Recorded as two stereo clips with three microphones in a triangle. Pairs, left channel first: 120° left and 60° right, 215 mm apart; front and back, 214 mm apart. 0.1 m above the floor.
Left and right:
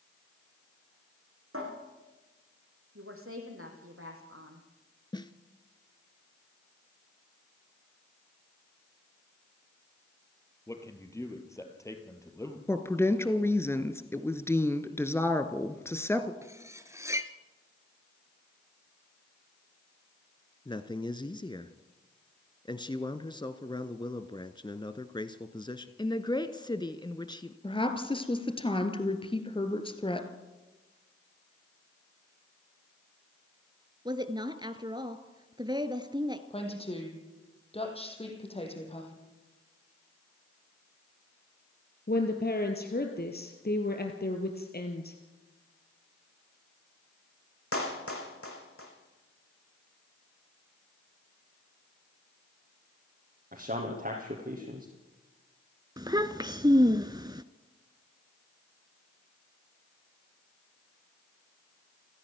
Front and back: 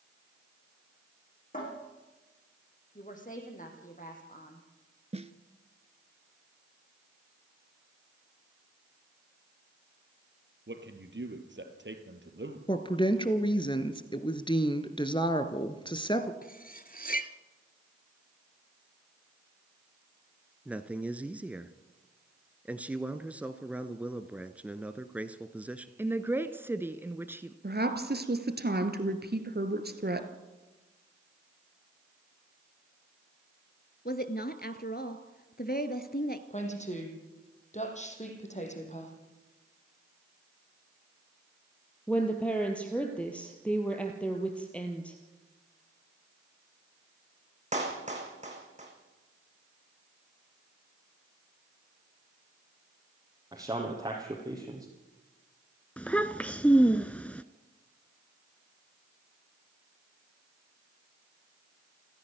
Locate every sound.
1.5 s a cupboard door: 55° right, 8 m
3.0 s a woman speaking: 50° right, 4.5 m
5.1 s a snare drum: 170° left, 1.0 m
10.7 s a man speaking: 165° right, 3 m
12.7 s a woman speaking: 50° left, 1.5 m
16.4 s cutlery clinking: 10° left, 1.2 m
20.6 s a man speaking: 110° left, 1.1 m
26.0 s a woman speaking: 125° left, 1.1 m
27.6 s a woman speaking: 175° left, 2 m
34.0 s a woman speaking: straight ahead, 1.4 m
36.5 s a woman speaking: 55° left, 4.5 m
42.1 s a woman speaking: 85° left, 2 m
47.7 s a clap: 125° left, 4 m
53.5 s a man speaking: 105° right, 3.5 m
56.0 s a child speaking: 70° right, 0.7 m